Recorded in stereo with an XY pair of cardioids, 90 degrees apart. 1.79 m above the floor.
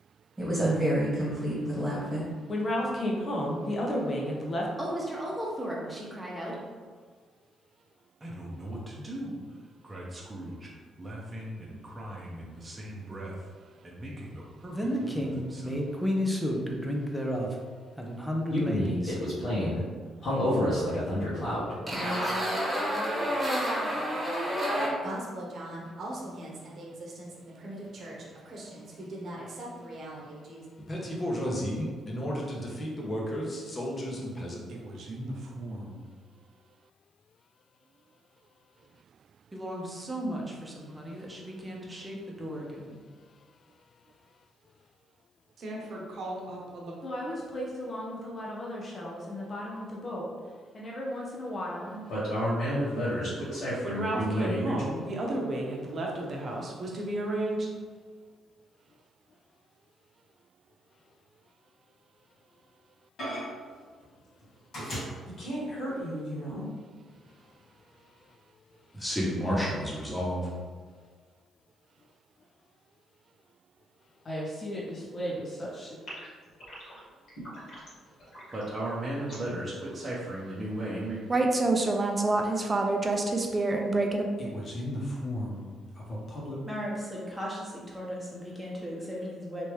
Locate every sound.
0.4 s a woman speaking: 10° right, 1.7 m
2.5 s a woman speaking: 40° left, 0.9 m
4.8 s a woman speaking: 5° right, 1.1 m
8.2 s a man speaking: 20° right, 0.8 m
14.7 s a man speaking: 5° left, 0.7 m
18.5 s a man speaking: 50° left, 1.2 m
21.9 s a zipper: 5° right, 1.7 m
25.0 s a woman speaking: 50° right, 1.0 m
30.8 s a man speaking: 35° left, 1.0 m
34.7 s a man speaking: 65° right, 0.8 m
39.5 s a woman speaking: 15° right, 0.9 m
45.6 s a woman speaking: 60° right, 0.9 m
47.0 s a woman speaking: 40° left, 0.7 m
52.1 s a man speaking: 70° left, 1.9 m
53.8 s a woman speaking: 40° right, 0.9 m
63.2 s a microwave: 60° left, 1.9 m
65.3 s a woman speaking: 70° left, 1.8 m
68.9 s a man speaking: 10° left, 1.3 m
74.2 s a woman speaking: 50° left, 1.7 m
76.1 s a gasp: 70° left, 1.9 m
78.5 s a man speaking: 25° right, 0.8 m
81.3 s a woman speaking: 20° right, 0.6 m
84.4 s a man speaking: 45° left, 1.2 m
86.7 s a woman speaking: straight ahead, 1.2 m